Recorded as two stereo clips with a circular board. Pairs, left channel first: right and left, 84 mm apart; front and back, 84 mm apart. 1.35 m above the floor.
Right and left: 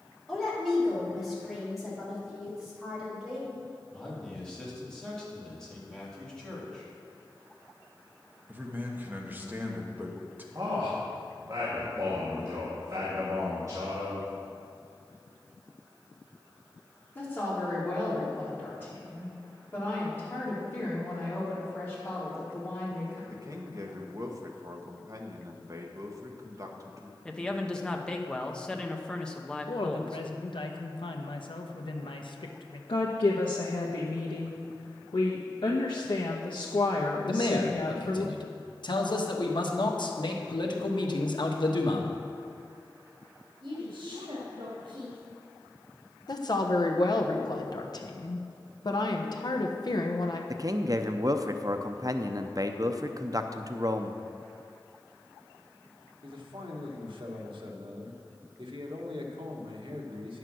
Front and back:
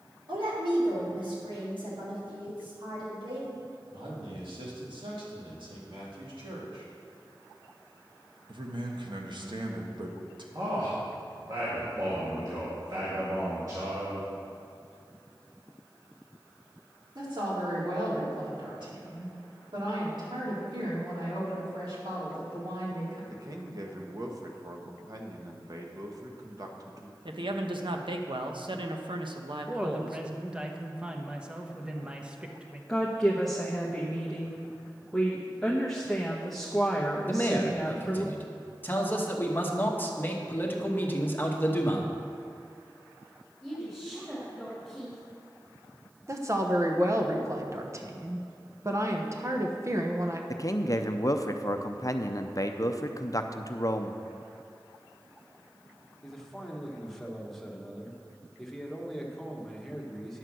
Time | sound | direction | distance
0.3 | a woman speaking | 175° right | 3 m
3.9 | a man speaking | 170° right | 3 m
8.5 | a man speaking | 160° left | 1.3 m
10.6 | a man speaking | 135° left | 1.9 m
17.1 | a woman speaking | 155° right | 4 m
23.3 | a man speaking | 135° left | 1.2 m
27.2 | a man speaking | 170° right | 0.9 m
29.7 | a woman speaking | 100° right | 1.0 m
32.9 | a woman speaking | 85° right | 1.0 m
37.2 | a man speaking | 65° right | 1.2 m
43.6 | a woman speaking | 90° left | 2.5 m
46.3 | a woman speaking | 125° right | 1.1 m
50.5 | a man speaking | 45° left | 0.6 m
56.2 | a man speaking | 85° left | 1.3 m